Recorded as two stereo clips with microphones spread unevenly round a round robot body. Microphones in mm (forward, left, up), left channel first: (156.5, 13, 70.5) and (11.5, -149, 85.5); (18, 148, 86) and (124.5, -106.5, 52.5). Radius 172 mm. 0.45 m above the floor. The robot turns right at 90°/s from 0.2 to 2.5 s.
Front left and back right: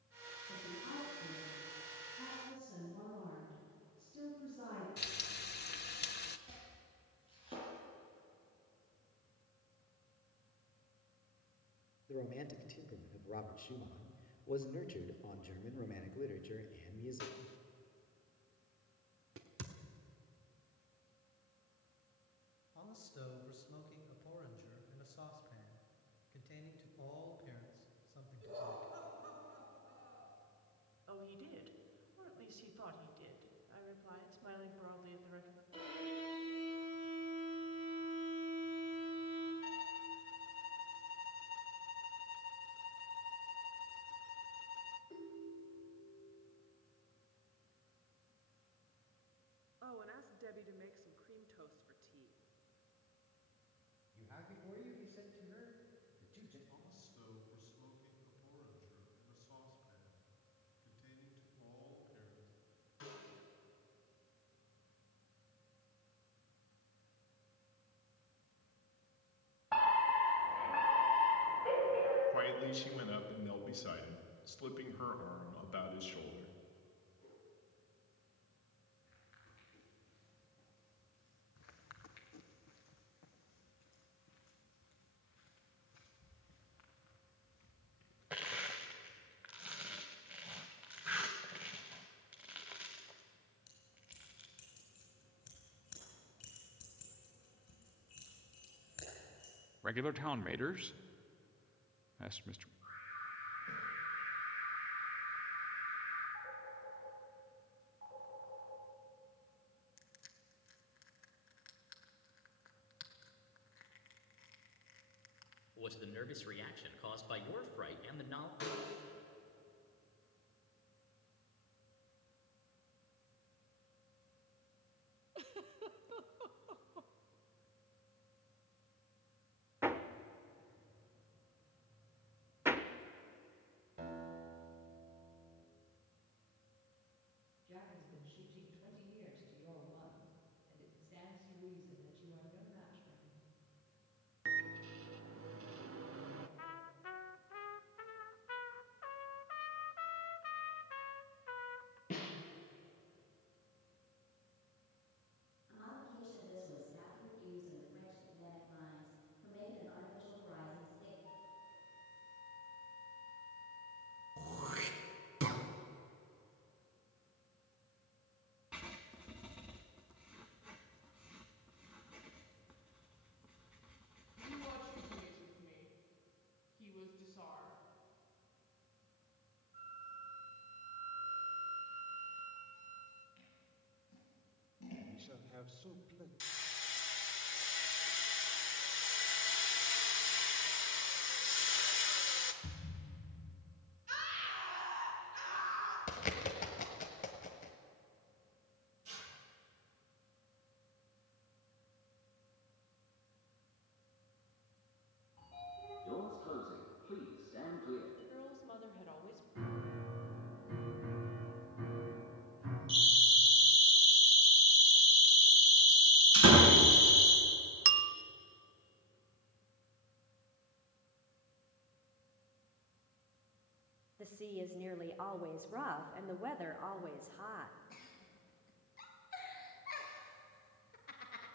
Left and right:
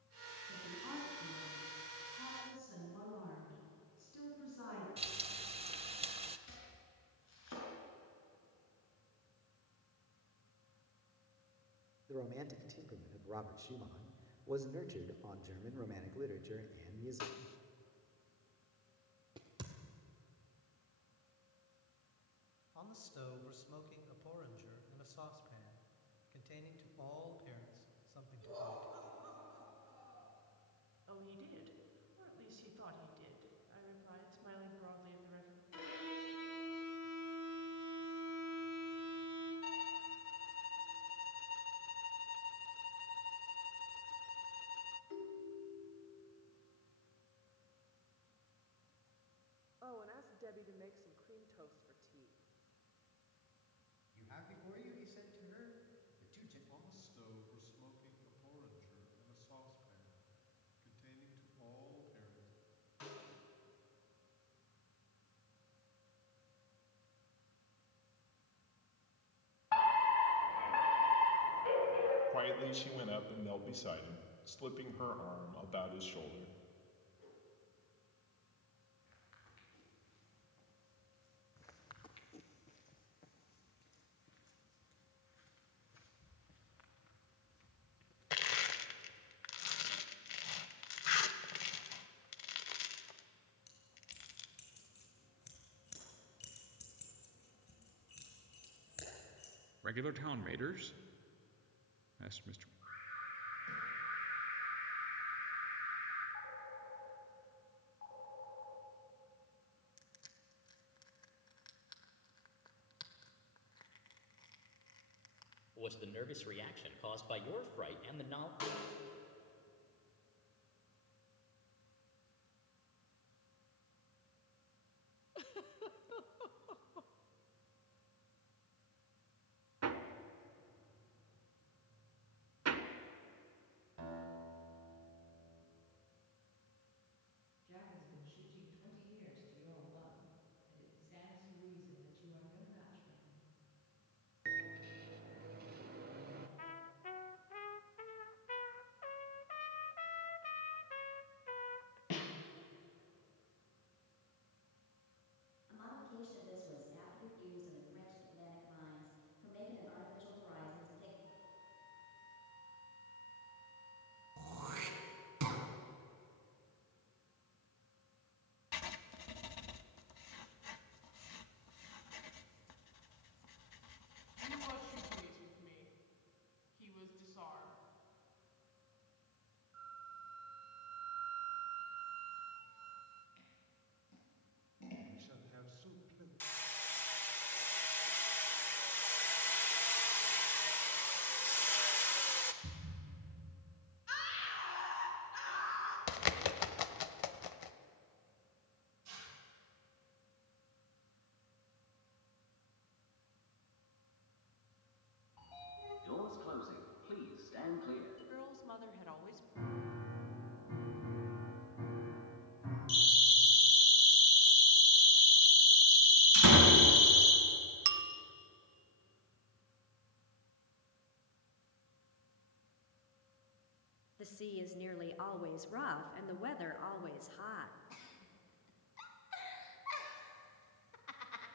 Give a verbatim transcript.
But the outdoors, helpless and unarmed, still preside. The Romantic temperament of Robert Schumann was nurtured on German Romantic literature and music. On the stove we're smoking a porringer in a saucepan, containing to all appearance something to eat. Oh, he did. Or at least he thought he did, I replied, smiling broadly at the record. Oh, and ask Debbie to make some cream toast for tea. You happy for you? He said to her. The two gen- On the stove we're smoking a porringer in a saucepan, containing to all appearance. Quietly she went up and knelt beside him, slipping her arm about his shoulder. Regular town raiders? Asked Mister Was the nervous reaction caused by your fright and the knowledge? Jack has been shooting twenty years to your one, and it stands to reason that you are no match for him. A modification of this was scaffolded views of entrenched Atlantic mines, permitted an artificial horizon to think. You watch your twenties with me. He was disarmed. We shall have so plenty. Doors closing. Please stand clear. The girl's mother had always... The sea is nearly always rough and the weather always hot.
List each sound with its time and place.
0.5 s a woman speaking: 20° right, 7 m; by 4.9 s 160° left, 7 m
5.0 s frying: straight ahead, 1.3 m
6.5 s chopping: 155° left, 5 m
12.1 s a man speaking: 5° left, 2 m
17.2 s a snare drum: 80° left, 1.0 m
19.4 s a crack: 135° right, 1.5 m
22.8 s a man speaking: 90° left, 2 m
28.4 s laughter: 95° right, 7 m
31.1 s a woman speaking: 115° right, 2.5 m
35.7 s a violin: 155° left, 5 m
39.6 s a violin: 65° left, 0.8 m
45.1 s a ringtone: 120° left, 1.9 m
49.8 s a woman speaking: 140° right, 1.1 m
54.1 s a man speaking: 145° left, 3.5 m
56.7 s a man speaking: 55° left, 4 m
63.0 s a snare drum: 85° left, 5.5 m
69.7 s a fire alarm: 135° left, 6 m
72.3 s a man speaking: 40° left, 2.5 m
77.2 s a whoosh: 120° left, 5.5 m
79.0 s footsteps: 105° left, 7.5 m; by 81.9 s 140° left, 6.5 m
81.6 s footsteps: 35° left, 1.4 m; by 89.3 s 75° left, 5 m
88.3 s crushing: 145° left, 0.9 m
93.7 s keys jangling: 55° left, 6.5 m
99.8 s a man speaking: 45° right, 1.0 m
102.8 s an alarm: 145° left, 8 m
106.3 s a phone ringing: 170° left, 3 m
110.0 s crushing: 35° left, 1.7 m
115.8 s a man speaking: 45° left, 1.9 m
118.6 s a snare drum: 95° left, 3.5 m
125.3 s a giggle: straight behind, 0.6 m
129.8 s hammering: 50° right, 1.3 m
134.0 s a guitar: 85° right, 4 m
137.7 s a woman speaking: 175° left, 9 m
144.4 s a microwave: 120° right, 1.2 m
146.6 s a trumpet: 45° left, 0.7 m
152.1 s a snare drum: 115° left, 3.5 m
155.7 s a woman speaking: 95° left, 7 m
161.2 s a flute: 70° left, 1.7 m
164.4 s throat clearing: 105° right, 2.5 m
168.7 s writing: 145° left, 0.5 m
174.4 s a woman speaking: 120° left, 4 m
179.7 s a flute: 75° right, 1.3 m
183.4 s scissors: 85° left, 8.5 m
185.1 s a man speaking: 65° right, 2 m
186.4 s hammering: 25° left, 1.5 m
192.6 s a thud: 10° right, 1.0 m
194.1 s a scream: 165° left, 4 m
196.1 s a bird: 110° left, 1.2 m
199.1 s tearing paper: 110° right, 5 m
205.4 s a sliding door: 120° left, 2 m
208.2 s a woman speaking: 110° left, 1.9 m
209.6 s a piano: 165° right, 5 m
212.9 s a siren: 155° left, 8 m; by 217.3 s 125° left, 6 m
216.3 s a door slam: 110° right, 4 m
217.8 s a bell: 95° right, 0.8 m
224.2 s a woman speaking: 145° left, 1.4 m
227.9 s a giggle: 95° left, 2 m